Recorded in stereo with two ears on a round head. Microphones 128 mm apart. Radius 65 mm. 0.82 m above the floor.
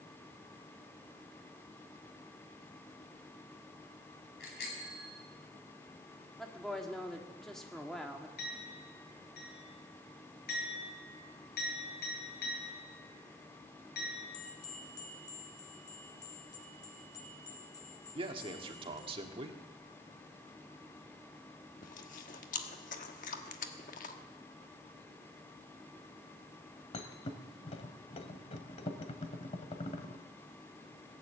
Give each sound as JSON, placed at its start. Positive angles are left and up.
{"t": 4.4, "sound": "a bicycle bell", "side_deg": 80, "distance_m": 4.0}
{"t": 6.4, "sound": "a woman speaking", "side_deg": 5, "distance_m": 1.5}
{"t": 8.4, "sound": "a clink", "side_deg": 65, "distance_m": 9.0}
{"t": 14.3, "sound": "a bell", "side_deg": 30, "distance_m": 2.5}
{"t": 18.1, "sound": "a man speaking", "side_deg": -40, "distance_m": 1.5}
{"t": 21.8, "sound": "chewing", "side_deg": 55, "distance_m": 1.2}
{"t": 26.9, "sound": "a thud", "side_deg": 45, "distance_m": 1.4}